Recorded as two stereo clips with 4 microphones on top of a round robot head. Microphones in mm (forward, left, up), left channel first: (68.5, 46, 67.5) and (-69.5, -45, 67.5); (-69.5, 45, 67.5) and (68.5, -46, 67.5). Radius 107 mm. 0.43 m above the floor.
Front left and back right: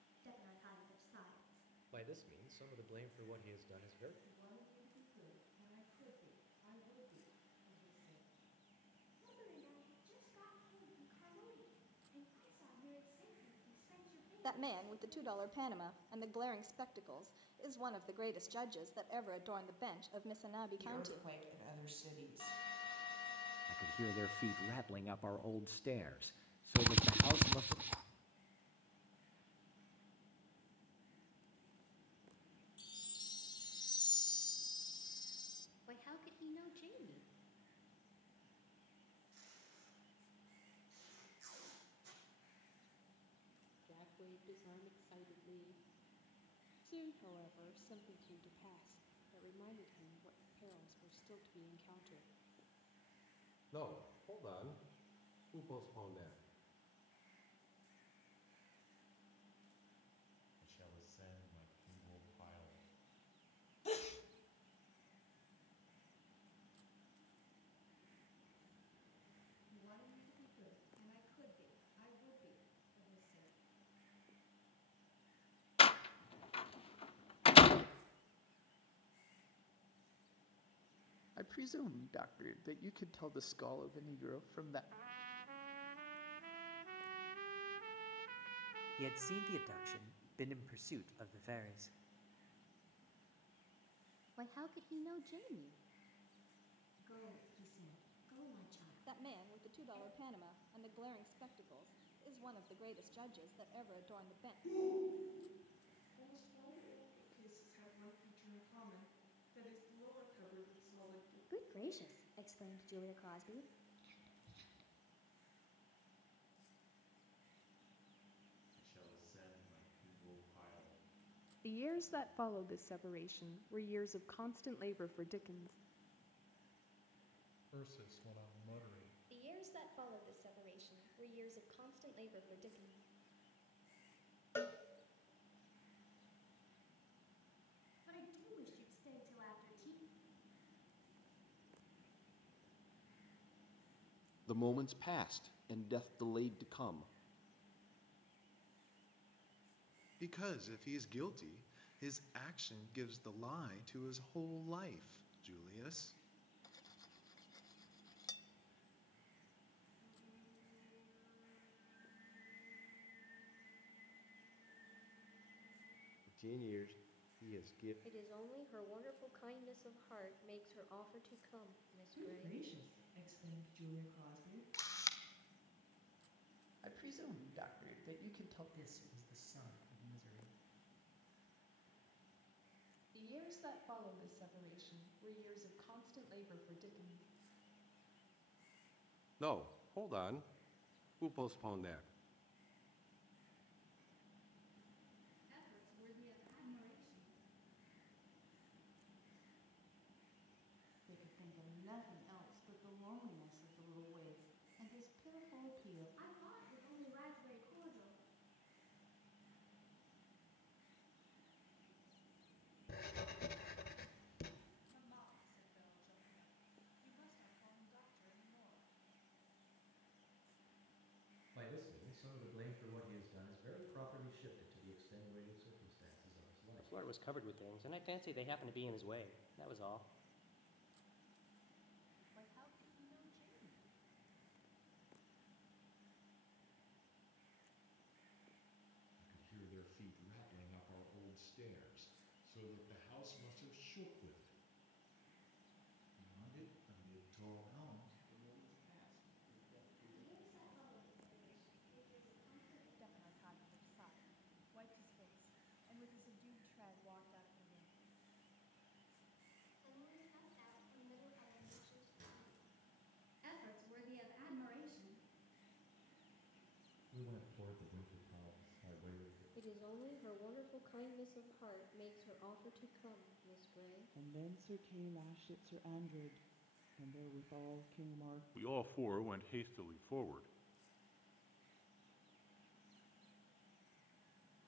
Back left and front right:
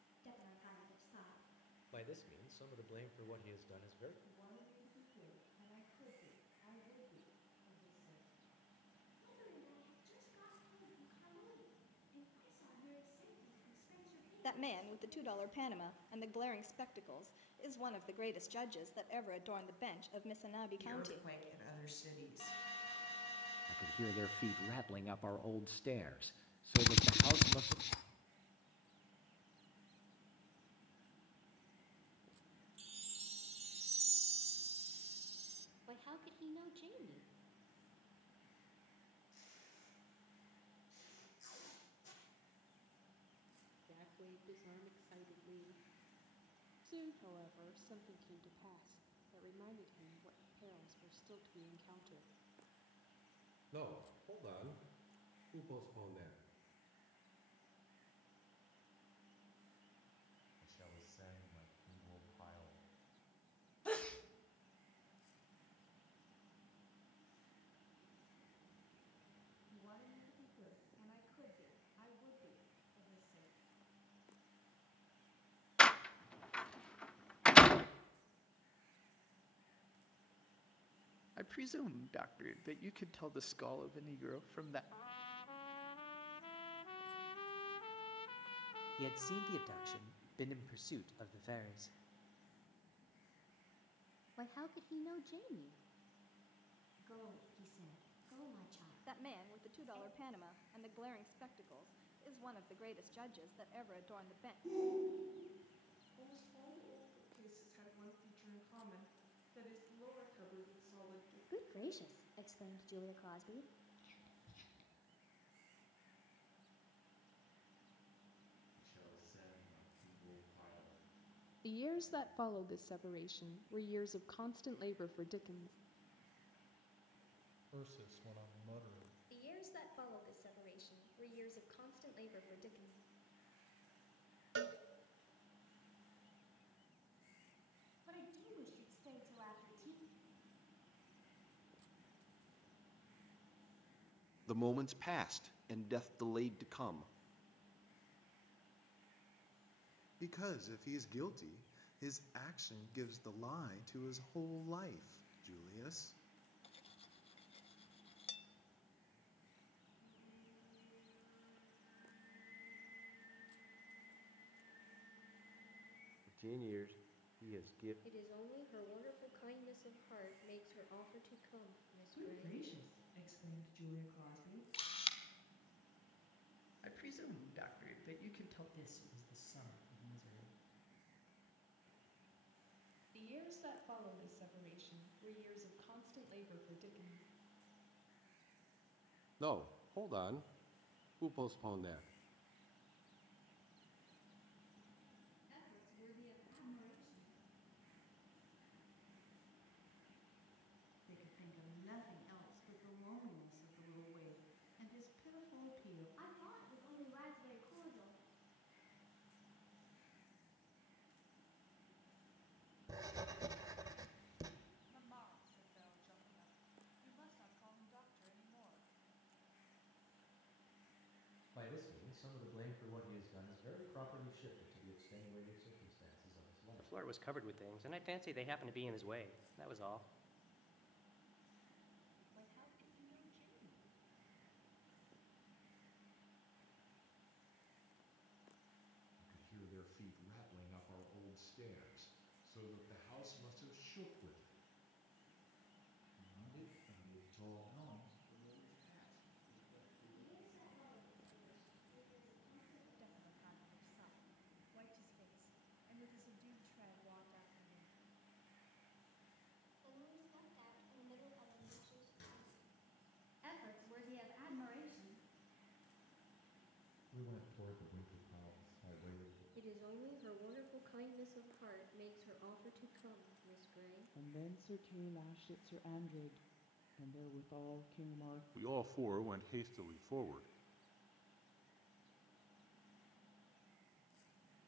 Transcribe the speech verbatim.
By this means, some of the blame for what he has done is very. That man with the two dollar Panama and the glaring spectacles is one of the greatest judges that ever adorned the bench of Missinaba The County. earthquake in other cities. I could hear their feet rattling up our old stairs, so that the house must have... Why, how could he know Jamie? Jack waved his arm excitedly. Soon, however, something came to pass that reminded him what perils were still to be encountered. No, hold on. Who postponed that? I shall ascend my funeral pile. You wanted me to be good, and I could be. I would be, for his sake. I presume, Doctor, that you could tell the skull of a Negro from that. He had seen the abduction, been in pursuit of the fairies. Why, how could he know Jamie? Go, he said. Go, my child. That man with the two dollar Panama and the glaring spectacles is one of the greatest judges that ever adorned the bench. Almost all the earthquake cases have one feature in common. That is, the lower covered with solid dirt. Good gracious, exclaimed Julia Crosby. I shall ascend my funeral pile. The years that followed this separation were years of constant labor for Dickens. Ursus went on muttering. The years that followed this separation were years of constant labor for Dickens. But I do wish you'd stay till after tea. The moments passed, and death delayed to come. Because if he is guilty, his action gives the lie to his whole life, Julius. Ten years, he has given. It is only her wonderful kindness of heart makes her offer to come, Miss Good Grey. Gracious, exclaimed Julia Crosby. I presume, Doctor, that you can tell this was the son of misery. The years that followed this separation were years of constant labor for Dickens. No, hold on. Who postponed that? Efforts worthy of admiration. They could think of nothing else but the loneliness of the little waif and his pitiful appeal. I thought it was only raspberry cordial. Mamma, said Belle, jumping up, we must not call him doctor any more. By this means, some of the blame for what he has done is very properly shifted to the extenuating circumstances of his life. The floor was covered with things, and I fancy they happened to be in his way. That was all. But how could he know Jamie? I could hear their feet rattling up our old stairs, so that the house must have shook with it. Beyond it, amid tall elms, the moments passed. The years that followed this separation were years of constant. Step on the top of her sock, wiped his face, and with a subdued tread walked after him. The moon stepped out in the middle of ambitious trees. Efforts worthy of admiration. We went toward the winter palace by way of the... It is only her wonderful kindness of heart makes her offer to come, Miss Grey. And then Sir Kay lashed at Sir Andred, and therewithal King Mark. We all four went hastily forward.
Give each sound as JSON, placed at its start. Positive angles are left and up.
{"t": 0.2, "sound": "a woman speaking", "azimuth_deg": -170, "distance_m": 5.0}
{"t": 1.9, "sound": "a man speaking", "azimuth_deg": -175, "distance_m": 1.7}
{"t": 4.2, "sound": "a woman speaking", "azimuth_deg": -145, "distance_m": 5.0}
{"t": 9.2, "sound": "a woman speaking", "azimuth_deg": 130, "distance_m": 8.0}
{"t": 14.4, "sound": "a woman speaking", "azimuth_deg": 160, "distance_m": 1.0}
{"t": 20.8, "sound": "a woman speaking", "azimuth_deg": 155, "distance_m": 4.0}
{"t": 22.4, "sound": "an alarm", "azimuth_deg": 95, "distance_m": 5.0}
{"t": 23.7, "sound": "a man speaking", "azimuth_deg": 85, "distance_m": 0.8}
{"t": 26.8, "sound": "a drill", "azimuth_deg": 135, "distance_m": 0.5}
{"t": 32.8, "sound": "a chime", "azimuth_deg": -15, "distance_m": 0.9}
{"t": 35.9, "sound": "a woman speaking", "azimuth_deg": 15, "distance_m": 2.0}
{"t": 39.3, "sound": "tape being pulled", "azimuth_deg": -165, "distance_m": 9.0}
{"t": 43.9, "sound": "a woman speaking", "azimuth_deg": -10, "distance_m": 1.8}
{"t": 46.9, "sound": "a woman speaking", "azimuth_deg": 10, "distance_m": 1.6}
{"t": 53.7, "sound": "a man speaking", "azimuth_deg": -30, "distance_m": 2.5}
{"t": 60.6, "sound": "a man speaking", "azimuth_deg": 80, "distance_m": 4.0}
{"t": 63.9, "sound": "a sneeze", "azimuth_deg": 65, "distance_m": 2.0}
{"t": 69.7, "sound": "a woman speaking", "azimuth_deg": 70, "distance_m": 5.0}
{"t": 75.8, "sound": "a door slam", "azimuth_deg": 65, "distance_m": 0.5}
{"t": 81.4, "sound": "a man speaking", "azimuth_deg": 60, "distance_m": 0.8}
{"t": 84.9, "sound": "a trumpet", "azimuth_deg": -160, "distance_m": 0.6}
{"t": 89.0, "sound": "a man speaking", "azimuth_deg": 165, "distance_m": 0.9}
{"t": 94.4, "sound": "a woman speaking", "azimuth_deg": 180, "distance_m": 1.0}
{"t": 97.0, "sound": "a woman speaking", "azimuth_deg": 55, "distance_m": 5.0}
{"t": 99.1, "sound": "a woman speaking", "azimuth_deg": -110, "distance_m": 1.0}
{"t": 104.6, "sound": "a shout", "azimuth_deg": 55, "distance_m": 8.5}
{"t": 106.2, "sound": "a woman speaking", "azimuth_deg": 60, "distance_m": 7.5}
{"t": 111.5, "sound": "a woman speaking", "azimuth_deg": 90, "distance_m": 1.7}
{"t": 114.0, "sound": "whispering", "azimuth_deg": -170, "distance_m": 4.0}
{"t": 118.8, "sound": "a man speaking", "azimuth_deg": 120, "distance_m": 9.0}
{"t": 121.6, "sound": "a woman speaking", "azimuth_deg": 100, "distance_m": 0.8}
{"t": 127.7, "sound": "a man speaking", "azimuth_deg": 15, "distance_m": 2.5}
{"t": 129.3, "sound": "a woman speaking", "azimuth_deg": 170, "distance_m": 2.5}
{"t": 134.6, "sound": "a cowbell", "azimuth_deg": -45, "distance_m": 1.2}
{"t": 138.1, "sound": "a woman speaking", "azimuth_deg": 40, "distance_m": 5.0}
{"t": 144.5, "sound": "a man speaking", "azimuth_deg": 55, "distance_m": 0.8}
{"t": 150.2, "sound": "a man speaking", "azimuth_deg": 110, "distance_m": 1.1}
{"t": 156.6, "sound": "cutlery clinking", "azimuth_deg": 100, "distance_m": 0.7}
{"t": 160.0, "sound": "singing", "azimuth_deg": 115, "distance_m": 5.0}
{"t": 166.3, "sound": "a man speaking", "azimuth_deg": 40, "distance_m": 1.1}
{"t": 168.0, "sound": "a woman speaking", "azimuth_deg": 115, "distance_m": 2.5}
{"t": 172.1, "sound": "a woman speaking", "azimuth_deg": 175, "distance_m": 3.5}
{"t": 174.7, "sound": "a camera shutter", "azimuth_deg": 100, "distance_m": 1.5}
{"t": 176.8, "sound": "a man speaking", "azimuth_deg": 150, "distance_m": 2.5}
{"t": 178.7, "sound": "a man speaking", "azimuth_deg": -170, "distance_m": 4.0}
{"t": 183.1, "sound": "a woman speaking", "azimuth_deg": -80, "distance_m": 3.0}
{"t": 189.4, "sound": "a man speaking", "azimuth_deg": -65, "distance_m": 0.8}
{"t": 195.5, "sound": "a woman speaking", "azimuth_deg": -170, "distance_m": 9.5}
{"t": 201.1, "sound": "a woman speaking", "azimuth_deg": 145, "distance_m": 4.0}
{"t": 206.2, "sound": "a woman speaking", "azimuth_deg": -135, "distance_m": 4.5}
{"t": 212.9, "sound": "writing", "azimuth_deg": 35, "distance_m": 1.7}
{"t": 214.9, "sound": "a woman speaking", "azimuth_deg": 65, "distance_m": 4.0}
{"t": 221.6, "sound": "a man speaking", "azimuth_deg": -145, "distance_m": 3.5}
{"t": 226.8, "sound": "a man speaking", "azimuth_deg": 50, "distance_m": 1.3}
{"t": 232.3, "sound": "a woman speaking", "azimuth_deg": -80, "distance_m": 3.5}
{"t": 239.2, "sound": "a man speaking", "azimuth_deg": 75, "distance_m": 5.0}
{"t": 246.2, "sound": "a man speaking", "azimuth_deg": -155, "distance_m": 7.0}
{"t": 248.3, "sound": "a man speaking", "azimuth_deg": 165, "distance_m": 7.0}
{"t": 250.1, "sound": "a woman speaking", "azimuth_deg": 105, "distance_m": 9.5}
{"t": 253.0, "sound": "a woman speaking", "azimuth_deg": -65, "distance_m": 3.0}
{"t": 259.8, "sound": "a woman speaking", "azimuth_deg": 30, "distance_m": 5.0}
{"t": 261.5, "sound": "a cupboard door", "azimuth_deg": 170, "distance_m": 7.0}
{"t": 263.4, "sound": "a woman speaking", "azimuth_deg": -115, "distance_m": 3.5}
{"t": 267.1, "sound": "a man speaking", "azimuth_deg": 180, "distance_m": 3.0}
{"t": 269.6, "sound": "a woman speaking", "azimuth_deg": -25, "distance_m": 2.0}
{"t": 274.1, "sound": "a woman speaking", "azimuth_deg": -175, "distance_m": 1.1}
{"t": 278.6, "sound": "a man speaking", "azimuth_deg": -25, "distance_m": 0.9}